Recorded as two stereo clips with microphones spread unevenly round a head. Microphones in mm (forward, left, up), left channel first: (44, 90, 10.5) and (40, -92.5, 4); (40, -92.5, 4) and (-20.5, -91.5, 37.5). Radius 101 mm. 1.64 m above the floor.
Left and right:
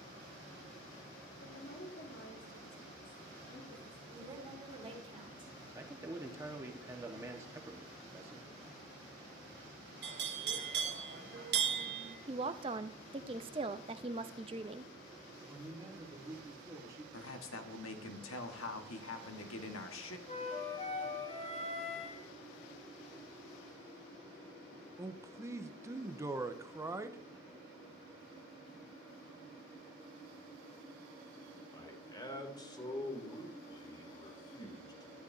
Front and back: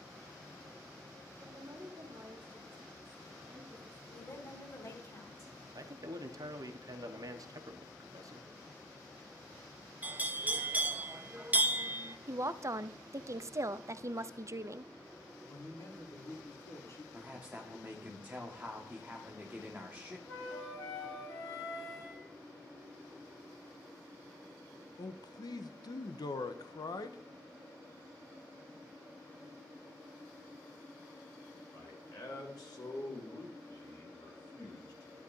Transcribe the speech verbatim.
I think that would entirely depend on a man's temperament. He walked on, thinking still that he must be dreaming. Perhaps that will make him tell how he happened to get in our ship. Oh, please do, Dora cried. I absolutely refused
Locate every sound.
1.4 s a woman speaking: 105° left, 2 m
4.1 s a woman speaking: 30° right, 5.5 m
5.8 s a man speaking: 170° right, 1.1 m
10.0 s a bell: 130° right, 1.1 m
12.3 s a woman speaking: 155° right, 0.5 m
15.4 s a man speaking: 20° right, 5.5 m
17.1 s a man speaking: 100° left, 1.3 m
20.3 s a flute: 40° left, 4 m
25.0 s a man speaking: 20° right, 0.7 m
31.7 s a man speaking: 20° left, 2.5 m